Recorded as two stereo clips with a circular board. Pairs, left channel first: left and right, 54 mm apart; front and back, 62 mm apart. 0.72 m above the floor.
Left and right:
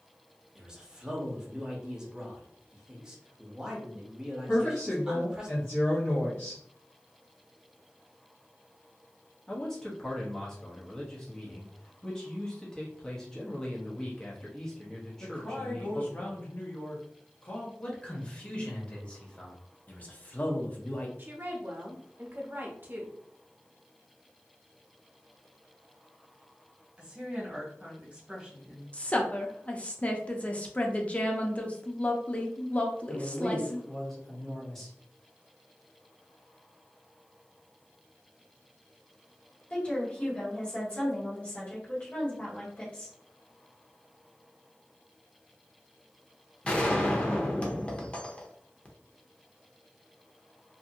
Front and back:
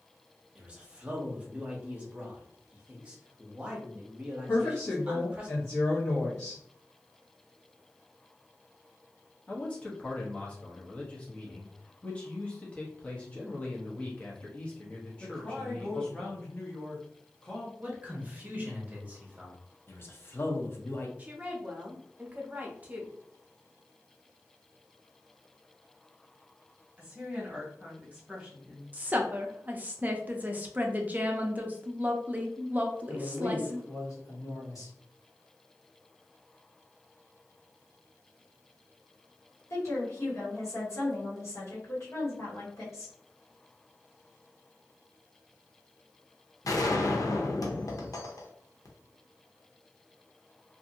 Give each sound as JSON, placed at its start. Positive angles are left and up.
{"t": 0.6, "sound": "a man speaking", "azimuth_deg": -145, "distance_m": 0.8}
{"t": 4.5, "sound": "a woman speaking", "azimuth_deg": 40, "distance_m": 0.9}
{"t": 9.5, "sound": "a man speaking", "azimuth_deg": 30, "distance_m": 0.7}
{"t": 15.2, "sound": "a man speaking", "azimuth_deg": 65, "distance_m": 1.0}
{"t": 17.8, "sound": "a man speaking", "azimuth_deg": 140, "distance_m": 0.9}
{"t": 19.9, "sound": "a man speaking", "azimuth_deg": 35, "distance_m": 0.7}
{"t": 21.2, "sound": "a woman speaking", "azimuth_deg": -125, "distance_m": 0.8}
{"t": 27.0, "sound": "a woman speaking", "azimuth_deg": -140, "distance_m": 1.1}
{"t": 28.9, "sound": "a woman speaking", "azimuth_deg": 140, "distance_m": 0.5}
{"t": 33.1, "sound": "a man speaking", "azimuth_deg": 5, "distance_m": 1.3}
{"t": 39.7, "sound": "a woman speaking", "azimuth_deg": 30, "distance_m": 1.6}
{"t": 46.6, "sound": "a gunshot", "azimuth_deg": 20, "distance_m": 0.6}